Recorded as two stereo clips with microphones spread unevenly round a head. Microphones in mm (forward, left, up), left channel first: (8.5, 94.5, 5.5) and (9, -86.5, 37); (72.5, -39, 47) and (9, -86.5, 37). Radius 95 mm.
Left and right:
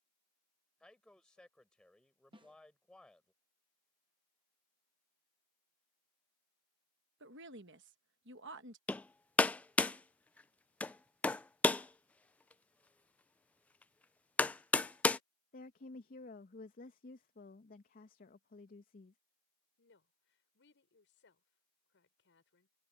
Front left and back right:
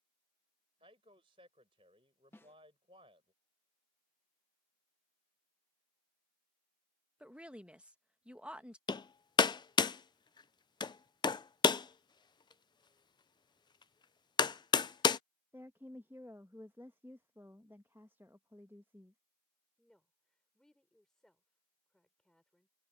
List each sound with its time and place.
0.8 s a man speaking: straight behind
2.3 s a snare drum: 25° right
7.2 s a woman speaking: 65° right
8.9 s hammering: 5° left
15.5 s a woman speaking: 140° left
19.8 s a woman speaking: 120° left